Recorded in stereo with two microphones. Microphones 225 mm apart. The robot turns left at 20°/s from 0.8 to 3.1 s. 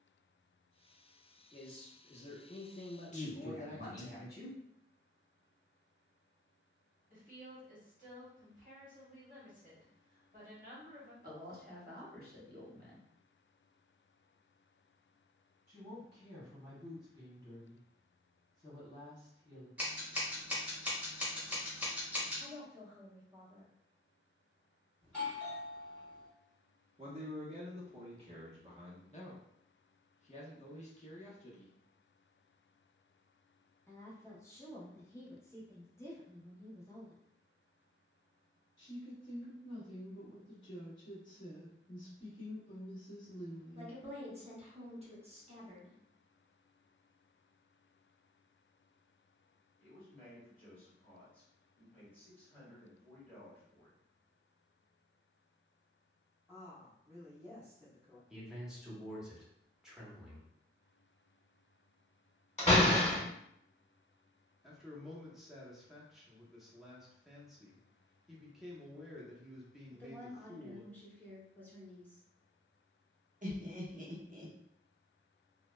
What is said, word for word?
Is is there anything much more that I can tell you? The field is still comparatively limited, but a number of A lost half hour, said the old man. She won't care for my boots being dirty. So at last he'll... I don't feel hungry, father. When they were again in the pony carriage behind... No, he hasn't the least curiosity. And I felt sure that he would see things differently when he was older. She could think of nothing but what the judge had said in speaking of Missus Lingley. Like a blade sent home to its scabbard. It was made for Joseph Potts. We paid six hundred forty dollars for it. Ah, really, yes, said the colonel. He advanced towards it, trembling. After a moment's satisfaction with this last fancy, he became aware that he was being the made the fool. The one auditor whom she feared was her niece.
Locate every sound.
1.5 s a man speaking: 140° left, 0.7 m; by 4.1 s 105° left, 0.7 m
3.1 s a man speaking: 45° left (ahead or behind), 1.5 m
7.1 s a woman speaking: 35° right (ahead or behind), 1.4 m
11.2 s a man speaking: 45° right (ahead or behind), 1.1 m
15.7 s a woman speaking: 15° left (ahead or behind), 1.5 m
19.8 s scissors: 5° right (ahead or behind), 0.9 m
22.4 s a woman speaking: 15° right (ahead or behind), 0.8 m
25.0 s a doorbell: 5° left (ahead or behind), 1.6 m
27.0 s a man speaking: 30° right (ahead or behind), 0.8 m
29.1 s a man speaking: 30° left (ahead or behind), 0.7 m
33.9 s a woman speaking: 10° left (ahead or behind), 0.7 m
38.8 s a woman speaking: 20° left (ahead or behind), 1.1 m
43.8 s a woman speaking: 25° right (ahead or behind), 0.8 m
49.8 s a man speaking: 10° left (ahead or behind), 1.4 m
56.5 s a woman speaking: 10° right (ahead or behind), 0.9 m
58.3 s a man speaking: 5° right (ahead or behind), 0.9 m
62.6 s a door slam: 30° left (ahead or behind), 1.1 m
64.6 s a man speaking: centre (ahead or behind), 0.7 m
69.9 s a woman speaking: 10° left (ahead or behind), 0.9 m
73.4 s laughter: 35° right (ahead or behind), 0.6 m